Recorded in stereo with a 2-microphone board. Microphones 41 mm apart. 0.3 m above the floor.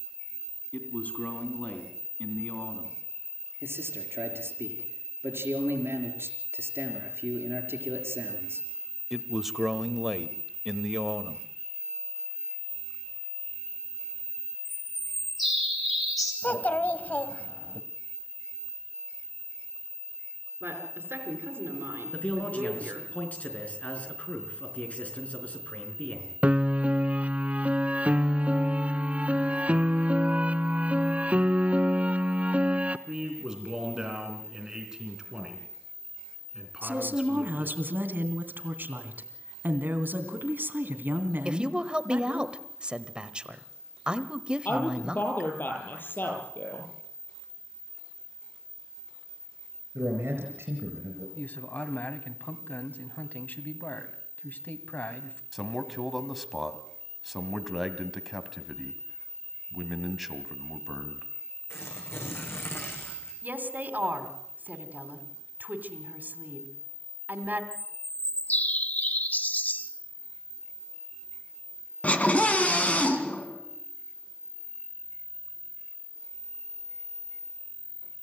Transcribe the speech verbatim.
It was growing late in the autumn. His sister tried to speak, but she only managed to stammer a few inarticulate sounds. It was growing late in the autumn. But a second cousin of mine... The theologians point to this as a proof of the existence of a supreme being. was blown down in eighteen twenty. So Sir Marhaus was let in with torchlight, and there was a goodly sight of young men... If you will help me out, said the bachelor, I will give you I my luck. I wouldn't bother by myself, Bill. The romantic temperament of the use of automatic and pump guns in hunting should be barred through state pride. Some were killed on the spot, some were dragged into captivity, women and children were burned. Yes, they are, said Adela, twitching her sleeve. And Matt...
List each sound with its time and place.
0.7 s a man speaking: 35° left (ahead or behind), 3 m
3.6 s a man speaking: 70° right (ahead or behind), 5 m
9.1 s a man speaking: 5° right (ahead or behind), 0.9 m
14.7 s a bird: 5° left (ahead or behind), 4.5 m
16.4 s a child speaking: 45° left (ahead or behind), 1.4 m
20.6 s a woman speaking: 70° right (ahead or behind), 4.5 m
22.1 s a man speaking: 40° left (ahead or behind), 5 m
26.4 s a piano: 35° right (ahead or behind), 0.7 m
33.1 s a man speaking: 15° right (ahead or behind), 3 m
36.8 s a woman speaking: 50° right (ahead or behind), 3 m
41.5 s a woman speaking: 25° right (ahead or behind), 1.1 m
44.6 s a woman speaking: 55° left (ahead or behind), 8.5 m
50.0 s a man speaking: 75° right (ahead or behind), 4.5 m
51.4 s a man speaking: 45° left (ahead or behind), 1.7 m
55.5 s a man speaking: centre (ahead or behind), 1.5 m
61.7 s tearing paper: 80° left, 5 m
63.4 s a woman speaking: 50° right (ahead or behind), 2.5 m
67.7 s a bird: 40° left (ahead or behind), 0.9 m
72.0 s a scream: 40° left (ahead or behind), 3 m